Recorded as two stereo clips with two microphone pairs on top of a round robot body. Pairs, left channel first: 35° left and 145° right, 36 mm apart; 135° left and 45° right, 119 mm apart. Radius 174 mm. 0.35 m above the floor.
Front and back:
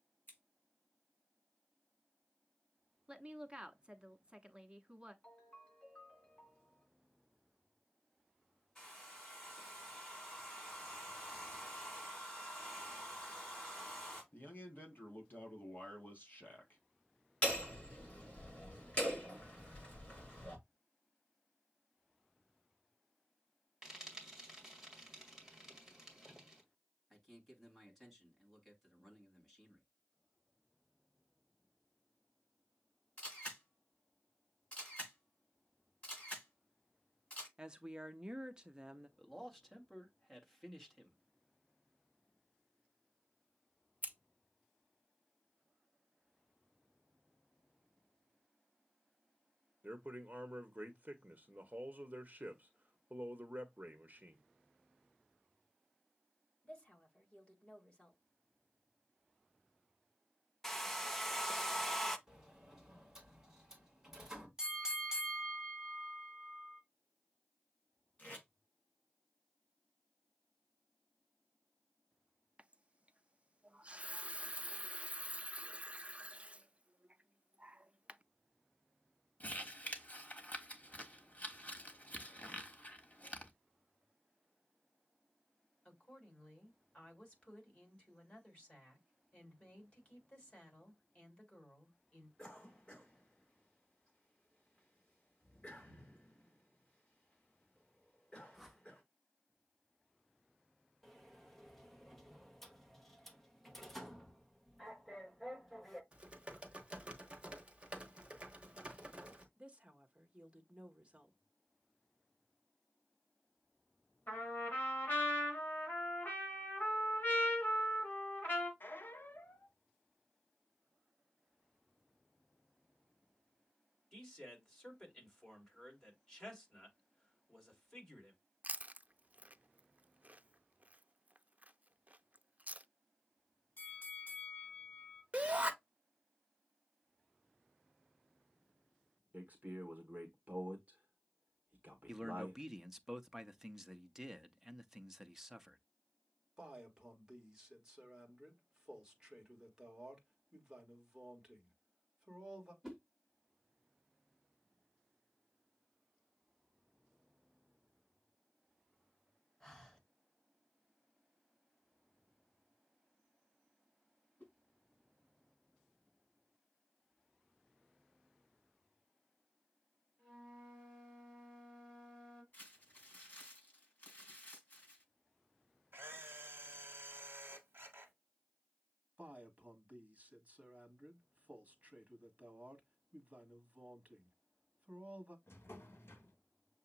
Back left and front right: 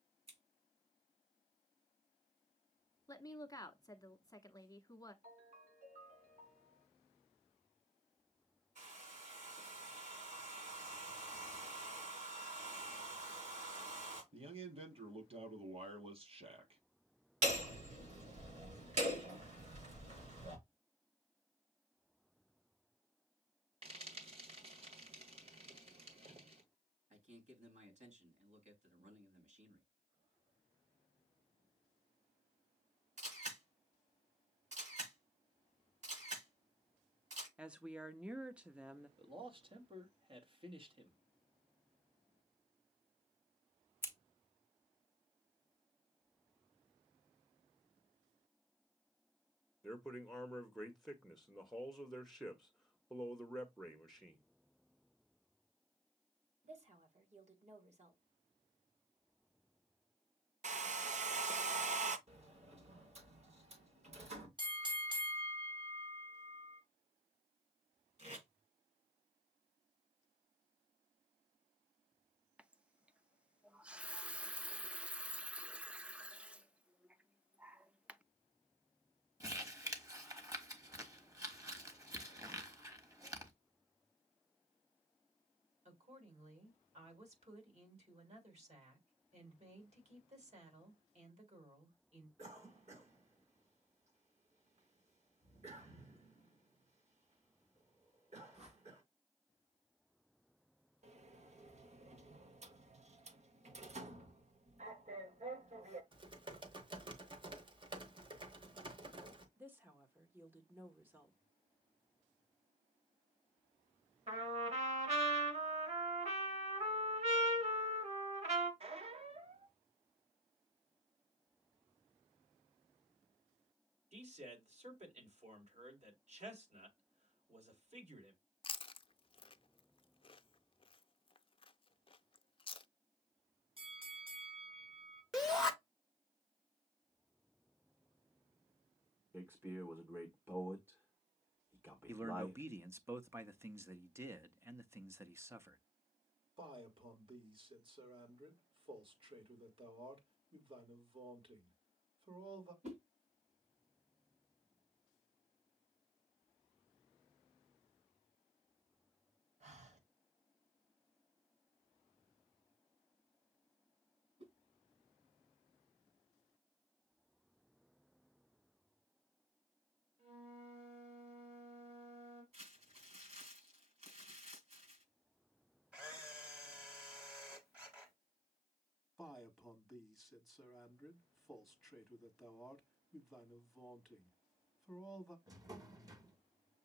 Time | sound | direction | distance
0.3 | scissors | 15° right | 3.5 m
3.1 | a woman speaking | 170° left | 1.2 m
5.2 | a ringtone | 40° right | 4 m
8.8 | a hair dryer | 40° right | 3.5 m
14.3 | a man speaking | 10° right | 3.5 m
17.4 | hammering | 30° right | 4.5 m
23.8 | frying | 70° right | 2 m
27.1 | a man speaking | 55° right | 3 m
33.2 | a camera shutter | 30° right | 4 m
37.6 | a woman speaking | 110° right | 0.8 m
39.2 | a man speaking | 55° right | 1.7 m
44.0 | scissors | 110° right | 1.6 m
49.8 | a man speaking | 130° right | 1.1 m
56.6 | a woman speaking | 35° right | 2.5 m
60.6 | a hair dryer | 50° right | 0.7 m
62.3 | a sliding door | 70° right | 2.0 m
64.6 | a bell | 80° right | 1.3 m
68.2 | tape being pulled | 20° right | 4.5 m
72.6 | a running tap | 115° right | 0.6 m
79.4 | crumpling | 5° left | 1.7 m
85.8 | a woman speaking | 30° right | 3.5 m
92.4 | a cough | 35° right | 3.5 m
98.5 | a whoosh | 60° right | 2.0 m
101.0 | a sliding door | 55° right | 1.1 m
106.1 | typing on a keyboard | 90° right | 1.1 m
109.6 | a woman speaking | 105° right | 1.5 m
114.3 | a trumpet | 15° right | 2 m
118.8 | a squeak | 5° right | 0.7 m
124.1 | a man speaking | 45° right | 3 m
128.6 | chewing | 170° left | 0.5 m
133.8 | a bell | 10° right | 2.5 m
135.3 | a shout | 125° right | 1.3 m
139.3 | a man speaking | 110° right | 1.3 m
142.1 | a man speaking | 80° right | 0.9 m
146.6 | a man speaking | 80° right | 1.9 m
152.8 | a whoosh | 60° right | 2.5 m
159.6 | breathing | 50° right | 1.4 m
164.4 | a whoosh | 15° right | 4 m
170.2 | a flute | 45° right | 2.5 m
172.5 | crumpling | 20° right | 5 m
175.9 | a camera shutter | 125° right | 1.4 m
179.2 | a man speaking | 135° right | 1.7 m
185.5 | a drawer | 15° left | 0.8 m